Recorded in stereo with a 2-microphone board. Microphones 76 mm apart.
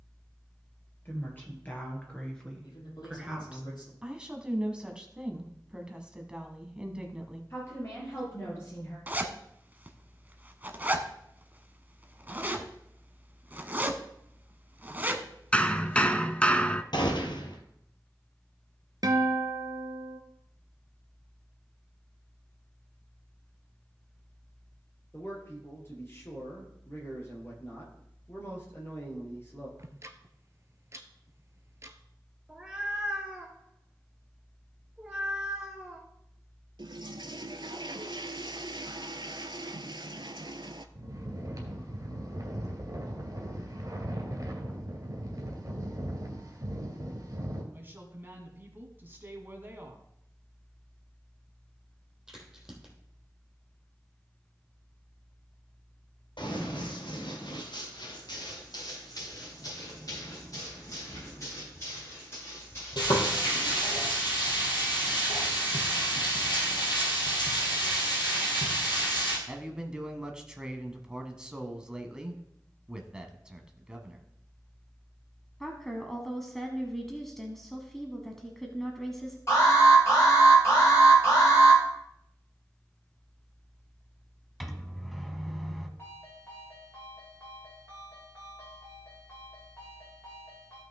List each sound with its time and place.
1.1 s a woman speaking: 30° left (ahead or behind), 3.5 m; by 3.6 s 15° right (ahead or behind), 2.5 m
2.6 s a man speaking: 65° left (ahead or behind), 5.5 m
4.0 s a woman speaking: 15° right (ahead or behind), 1.2 m
7.5 s a woman speaking: 40° left (ahead or behind), 4 m
9.1 s a zipper: 20° right (ahead or behind), 0.9 m
15.5 s hammering: 15° left (ahead or behind), 0.5 m
16.9 s a gunshot: 80° left, 1.4 m
19.0 s a guitar: 55° right (ahead or behind), 1.1 m
25.1 s a man speaking: 35° left (ahead or behind), 3.5 m
29.8 s ticking: 35° right (ahead or behind), 0.9 m
32.5 s a cat meowing: 10° right (ahead or behind), 1.5 m
36.8 s a toilet flushing: 80° right, 0.6 m
41.0 s snoring: 50° right (ahead or behind), 2 m
47.7 s a woman speaking: 30° right (ahead or behind), 1.7 m
52.3 s a crack: 5° right (ahead or behind), 3 m
56.4 s running footsteps: 85° left, 3.5 m; by 64.0 s 35° left (ahead or behind), 11 m
63.0 s frying: 75° left (ahead or behind), 3.5 m
69.5 s a man speaking: 10° right (ahead or behind), 1.1 m
75.6 s a woman speaking: 5° left (ahead or behind), 1.1 m
79.5 s an alarm: 40° left (ahead or behind), 4.5 m
84.6 s a microwave: centre (ahead or behind), 0.9 m
86.0 s a ringtone: 40° left (ahead or behind), 6 m